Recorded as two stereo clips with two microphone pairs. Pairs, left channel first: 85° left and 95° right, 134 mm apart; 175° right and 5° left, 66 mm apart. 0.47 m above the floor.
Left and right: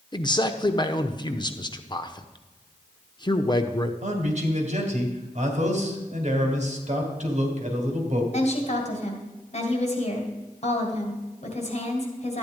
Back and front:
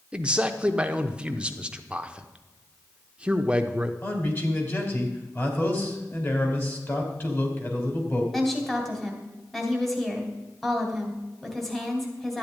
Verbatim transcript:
Exactly my own views, Mister Boffin. Here Wag wrote, On reaching the jetty, Athos and Aramis stopped to look at a little boat. Then she thought of him, that he was here, all of him, with his hands, his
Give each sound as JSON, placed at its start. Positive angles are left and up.
{"t": 0.1, "sound": "a man speaking", "azimuth_deg": 65, "distance_m": 0.8}
{"t": 4.0, "sound": "a man speaking", "azimuth_deg": -120, "distance_m": 2.5}
{"t": 8.3, "sound": "a woman speaking", "azimuth_deg": 100, "distance_m": 2.5}